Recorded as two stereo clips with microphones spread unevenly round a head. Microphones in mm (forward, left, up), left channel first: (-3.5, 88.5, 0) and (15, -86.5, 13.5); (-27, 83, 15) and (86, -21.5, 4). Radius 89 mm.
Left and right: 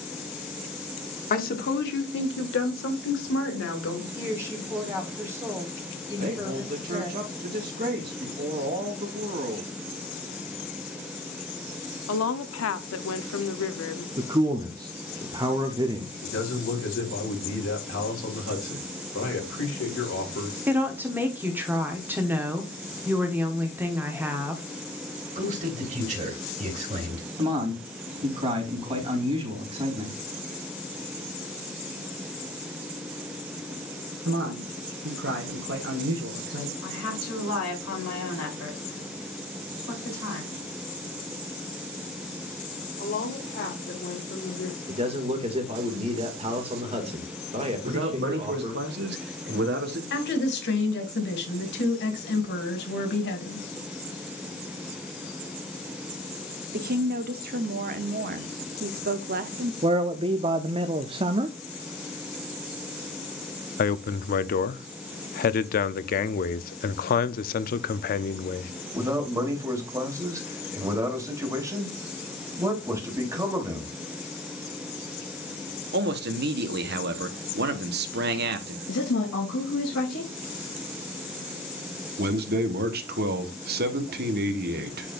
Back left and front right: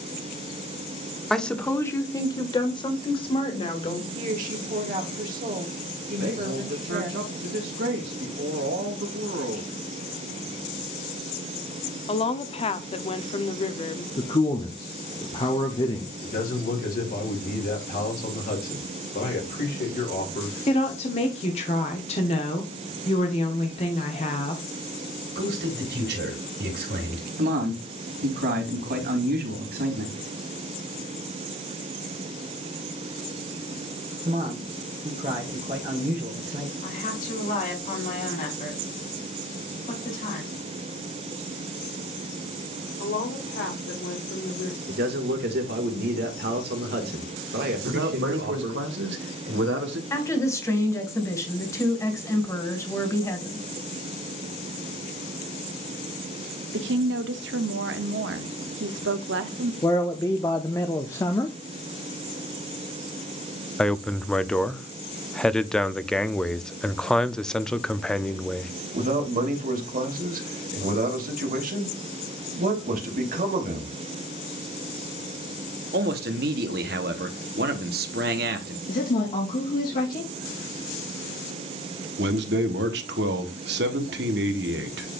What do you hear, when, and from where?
1.3 s a woman speaking: 50° left, 1.2 m; by 4.0 s 85° left, 2.5 m
4.2 s a woman speaking: 10° right, 1.4 m
6.2 s a man speaking: 40° right, 2.5 m
12.1 s a woman speaking: 85° left, 0.9 m
14.2 s a man speaking: 155° right, 0.7 m
16.2 s a man speaking: 110° left, 2.5 m
20.7 s a woman speaking: 165° right, 1.1 m
25.4 s a man speaking: 30° right, 3.5 m
27.4 s a man speaking: 25° right, 3.5 m
34.2 s a man speaking: 100° right, 1.6 m
36.8 s a woman speaking: 100° left, 4 m
43.0 s a woman speaking: 130° left, 4.5 m
44.9 s a man speaking: 25° right, 2 m
47.8 s a man speaking: 55° right, 1.6 m
50.1 s a woman speaking: 65° left, 2 m
56.7 s a woman speaking: 45° right, 0.9 m
59.8 s a man speaking: 145° right, 0.5 m
63.8 s a man speaking: 50° left, 0.6 m
68.9 s a man speaking: 10° right, 1.9 m
75.9 s a man speaking: 70° right, 1.1 m
78.9 s a woman speaking: 110° left, 3 m
82.2 s a man speaking: 60° right, 1.1 m